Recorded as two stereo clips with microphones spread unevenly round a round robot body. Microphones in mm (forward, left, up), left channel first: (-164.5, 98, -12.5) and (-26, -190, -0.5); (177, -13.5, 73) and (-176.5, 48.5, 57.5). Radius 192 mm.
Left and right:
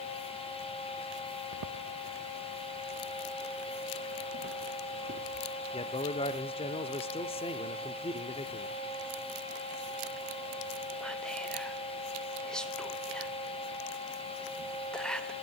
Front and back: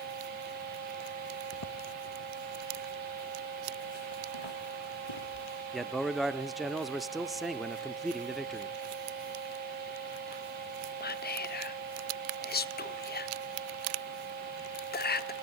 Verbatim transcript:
Yet Beauregard and his generals were still sanguine of completing the victory.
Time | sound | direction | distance
1.5 | footsteps | 50° right | 0.7 m
5.7 | a man speaking | 85° left | 0.8 m
11.0 | whispering | 35° left | 0.9 m